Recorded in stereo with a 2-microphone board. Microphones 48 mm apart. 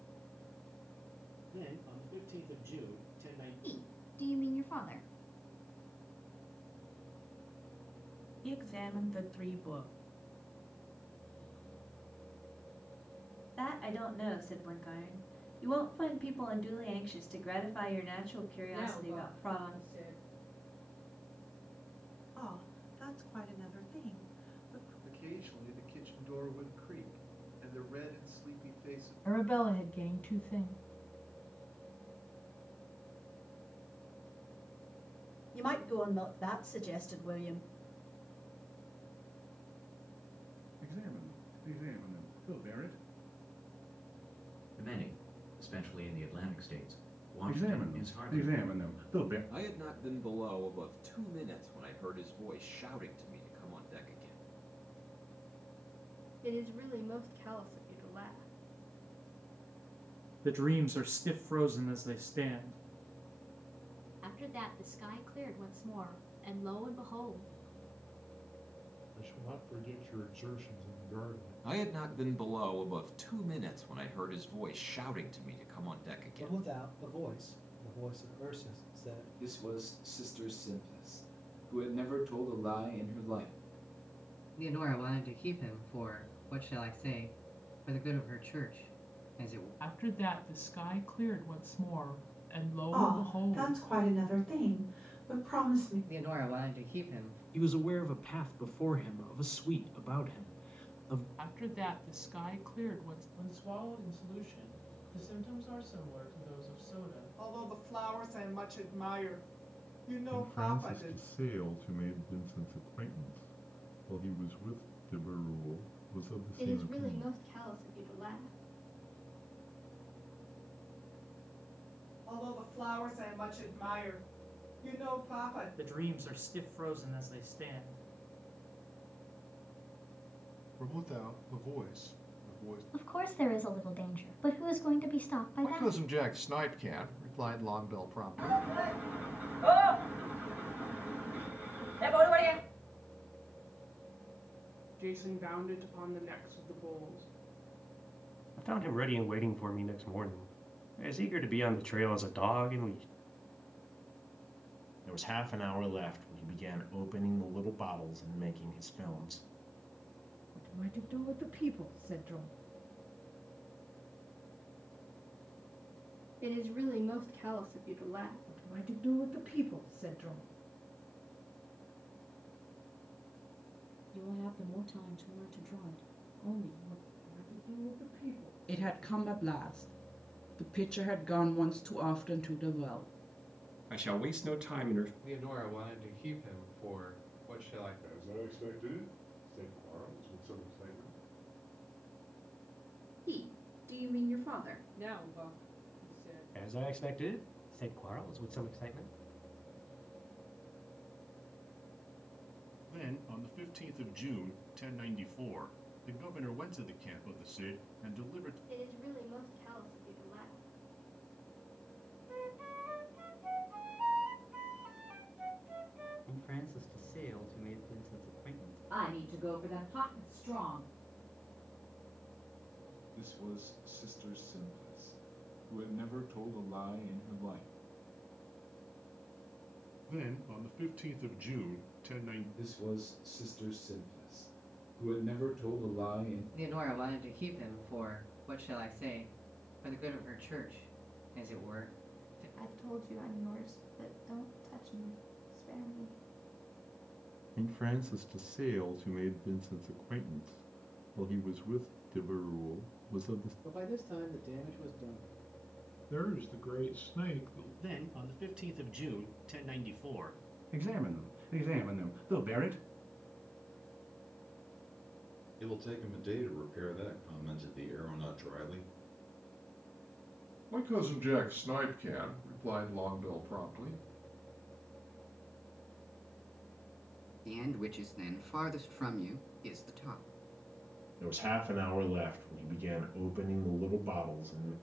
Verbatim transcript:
Then, on the fifteenth of June, ten nineteen... E. Do you mean your father? He examined the three books. That I don't know, said Blenkiron. You won't find people unduly anxious to gratify your natural curiosity no, about frogs. Ah, that's quite another thing. But occasionally the kitchen door would creak, and the red and sleepy face of Arabella had gained too thin. You might go and milk that, suggested William. Examine, examine them. He'll bear it. Many, especially in the Atlantic states. Washington examine them. Is hardly examine them. They'll bear. I had not been below above two minutes when I heard his voice shouting to me to come on deck again. It is really most callous of you to laugh. The dreams are stiff frozen as they stand. After that, the sky cleared once more, and lo and behold. I shall not forget your exertions in the garden. I had not been below above two minutes when I heard his voice shouting to me to come on deck again. But without, the voice, the voice of Ursus, said, This was Sister Simplice, who had never told a lie in her life. Leonora wanted to keep him for, what shall I say, for the good of her church, as it were. After that, the sky cleared once more, and lo and behold. That's quite another thing. But promise me. Leonora wanted to keep him. He was aware of a path before him, of a suite about him. Of After that, the sky cleared once. When swallowed in solution, the symptoms are similar to those of soda. Although the flowers I much admire. You know, and Papa did. Francis de Sales, who made Vincent's acquaintance while he was with de Berulle, was of the same opinion. It is really most callous of you to laugh. Although the flowers I much admire. You know, Papa. The dreams are stiff frozen as they stand. From without, the voice. The voice. Of course there is a little danger, but who is going to be stopped by My that? My cousin Jack Snipe can, replied Longuebell promptly. Oh! Jason bounded upon the necks of the bulls. I found him ready and waiting for me next morning, as eager to be on the trail as a dog, and we... There was half an hour left when he began opening the little bottles and making his films. What am I to do with the people? Said Drum. It is really most callous of you to laugh. What am I to do with the people? Said Drum. You will have no more time to learn to draw it. Only what am I to do with the people? It had come at last. The pitcher had gone once too often to the well. I shall waste no time in her. Leonora wanted to keep him for, what shall I... As I expected, said Quarles with some excitement. He, do you mean your father? Now, Buck, he said. As I expected, said Quarles with some excitement. Then, on the fifteenth of June, ten ninety-four, the governor went to the camp of the Cid and delivered... It is really most callous of you to laugh. And Francis de Sales, who made Vincent's acquaintance. I need to go for them hot and strong. This was Sister Simplice, who had never told a lie in her life. Then, on the fifteenth of June, ten ninety... This was Sister Simplice, who had never told a lie in... Leonora wanted to keep him for, what shall I say, for the good of her church, as it were. I've told you I'm yours, but don't touch me. Spare me. And Francis de Sales, who made Vincent's acquaintance while he was with de Berulle, was of the... But by this time, the damage was done. There's the great snake. Then, on the fifteenth of June, ten ninety-four... Examine them. Examine them. They'll bear it. It'll take him a day to repair that, commented the aeronaut dryly. My cousin Jack Snipe can, replied Longuebell promptly. The end which is then farthest from you is the top. There was half an hour left when he began opening the little bottles and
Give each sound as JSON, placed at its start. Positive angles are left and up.
{"t": 1.5, "sound": "a man speaking", "side_deg": -65, "distance_m": 3.5}
{"t": 3.6, "sound": "a woman speaking", "side_deg": 40, "distance_m": 1.3}
{"t": 8.4, "sound": "a woman speaking", "side_deg": 10, "distance_m": 1.6}
{"t": 13.6, "sound": "a woman speaking", "side_deg": 5, "distance_m": 1.7}
{"t": 18.7, "sound": "a woman speaking", "side_deg": -25, "distance_m": 4.0}
{"t": 22.4, "sound": "a woman speaking", "side_deg": 15, "distance_m": 1.9}
{"t": 25.1, "sound": "a man speaking", "side_deg": -35, "distance_m": 2.5}
{"t": 29.2, "sound": "a woman speaking", "side_deg": 30, "distance_m": 1.7}
{"t": 35.5, "sound": "a woman speaking", "side_deg": 15, "distance_m": 1.6}
{"t": 40.8, "sound": "a man speaking", "side_deg": -60, "distance_m": 2.5}
{"t": 44.8, "sound": "a man speaking", "side_deg": -5, "distance_m": 2.5}
{"t": 47.5, "sound": "a man speaking", "side_deg": -55, "distance_m": 2.5}
{"t": 49.5, "sound": "a man speaking", "side_deg": -45, "distance_m": 2.0}
{"t": 56.4, "sound": "a woman speaking", "side_deg": -55, "distance_m": 2.0}
{"t": 60.4, "sound": "a man speaking", "side_deg": -65, "distance_m": 2.5}
{"t": 64.2, "sound": "a woman speaking", "side_deg": -30, "distance_m": 1.8}
{"t": 69.2, "sound": "a man speaking", "side_deg": 0, "distance_m": 5.0}
{"t": 71.6, "sound": "a man speaking", "side_deg": -5, "distance_m": 1.2}
{"t": 76.4, "sound": "a man speaking", "side_deg": 0, "distance_m": 6.0}
{"t": 79.4, "sound": "a man speaking", "side_deg": -10, "distance_m": 2.0}
{"t": 84.6, "sound": "a man speaking", "side_deg": 35, "distance_m": 1.7}
{"t": 89.8, "sound": "a woman speaking", "side_deg": 35, "distance_m": 1.6}
{"t": 92.9, "sound": "a woman speaking", "side_deg": -15, "distance_m": 6.0}
{"t": 96.1, "sound": "a man speaking", "side_deg": -60, "distance_m": 2.5}
{"t": 97.5, "sound": "a man speaking", "side_deg": 15, "distance_m": 1.7}
{"t": 101.4, "sound": "a woman speaking", "side_deg": -15, "distance_m": 1.1}
{"t": 103.3, "sound": "a woman speaking", "side_deg": -10, "distance_m": 5.0}
{"t": 107.4, "sound": "a woman speaking", "side_deg": -10, "distance_m": 6.0}
{"t": 110.3, "sound": "a man speaking", "side_deg": 40, "distance_m": 1.3}
{"t": 116.6, "sound": "a woman speaking", "side_deg": -10, "distance_m": 7.0}
{"t": 122.3, "sound": "a woman speaking", "side_deg": -10, "distance_m": 6.5}
{"t": 125.8, "sound": "a man speaking", "side_deg": -50, "distance_m": 2.0}
{"t": 130.8, "sound": "a man speaking", "side_deg": -20, "distance_m": 1.6}
{"t": 132.9, "sound": "a woman speaking", "side_deg": 35, "distance_m": 1.4}
{"t": 135.6, "sound": "a man speaking", "side_deg": -10, "distance_m": 1.0}
{"t": 138.4, "sound": "a shout", "side_deg": -35, "distance_m": 3.0}
{"t": 145.0, "sound": "a woman speaking", "side_deg": -55, "distance_m": 2.5}
{"t": 148.6, "sound": "a man speaking", "side_deg": 15, "distance_m": 1.0}
{"t": 155.1, "sound": "a man speaking", "side_deg": 5, "distance_m": 1.0}
{"t": 160.6, "sound": "a woman speaking", "side_deg": -35, "distance_m": 1.7}
{"t": 166.4, "sound": "a woman speaking", "side_deg": -50, "distance_m": 3.0}
{"t": 168.5, "sound": "a woman speaking", "side_deg": -25, "distance_m": 2.5}
{"t": 174.1, "sound": "a woman speaking", "side_deg": 0, "distance_m": 4.5}
{"t": 177.1, "sound": "a woman speaking", "side_deg": -45, "distance_m": 4.0}
{"t": 178.7, "sound": "a woman speaking", "side_deg": 15, "distance_m": 2.5}
{"t": 183.9, "sound": "a man speaking", "side_deg": -20, "distance_m": 2.0}
{"t": 185.2, "sound": "a man speaking", "side_deg": -20, "distance_m": 4.0}
{"t": 188.0, "sound": "a man speaking", "side_deg": -20, "distance_m": 5.5}
{"t": 193.3, "sound": "a woman speaking", "side_deg": -60, "distance_m": 3.0}
{"t": 195.0, "sound": "a woman speaking", "side_deg": -40, "distance_m": 3.5}
{"t": 196.6, "sound": "a man speaking", "side_deg": 20, "distance_m": 1.1}
{"t": 202.9, "sound": "a man speaking", "side_deg": -10, "distance_m": 1.2}
{"t": 208.7, "sound": "a woman speaking", "side_deg": -25, "distance_m": 5.5}
{"t": 212.3, "sound": "a flute", "side_deg": -25, "distance_m": 0.9}
{"t": 216.3, "sound": "a man speaking", "side_deg": 25, "distance_m": 1.4}
{"t": 218.9, "sound": "a woman speaking", "side_deg": -35, "distance_m": 5.0}
{"t": 223.2, "sound": "a man speaking", "side_deg": -60, "distance_m": 3.5}
{"t": 230.1, "sound": "a man speaking", "side_deg": -30, "distance_m": 1.3}
{"t": 232.6, "sound": "a man speaking", "side_deg": 0, "distance_m": 5.0}
{"t": 236.5, "sound": "a man speaking", "side_deg": -35, "distance_m": 2.5}
{"t": 242.6, "sound": "a woman speaking", "side_deg": -5, "distance_m": 1.6}
{"t": 247.6, "sound": "a man speaking", "side_deg": -20, "distance_m": 1.0}
{"t": 253.6, "sound": "a man speaking", "side_deg": -35, "distance_m": 5.0}
{"t": 256.1, "sound": "a man speaking", "side_deg": 30, "distance_m": 2.0}
{"t": 257.8, "sound": "a man speaking", "side_deg": -20, "distance_m": 1.5}
{"t": 260.7, "sound": "a man speaking", "side_deg": -40, "distance_m": 1.5}
{"t": 265.6, "sound": "a man speaking", "side_deg": -5, "distance_m": 6.0}
{"t": 270.7, "sound": "a man speaking", "side_deg": -45, "distance_m": 3.0}
{"t": 277.4, "sound": "a man speaking", "side_deg": -5, "distance_m": 1.5}
{"t": 281.2, "sound": "a man speaking", "side_deg": -45, "distance_m": 4.0}